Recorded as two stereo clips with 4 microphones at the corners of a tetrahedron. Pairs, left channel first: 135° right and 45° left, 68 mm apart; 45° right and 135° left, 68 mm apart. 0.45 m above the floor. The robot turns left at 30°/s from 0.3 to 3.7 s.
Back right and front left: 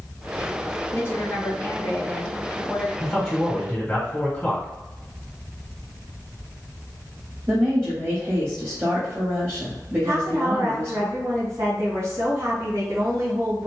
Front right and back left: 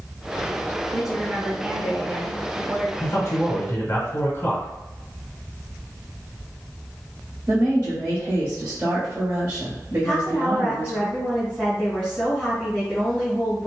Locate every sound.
0.9 s a woman speaking: 135° right, 0.8 m; by 2.9 s 165° left, 0.8 m
3.0 s a man speaking: 65° right, 1.6 m; by 4.7 s 85° right, 1.6 m
7.5 s a woman speaking: 85° left, 1.2 m
10.1 s a woman speaking: 45° left, 1.6 m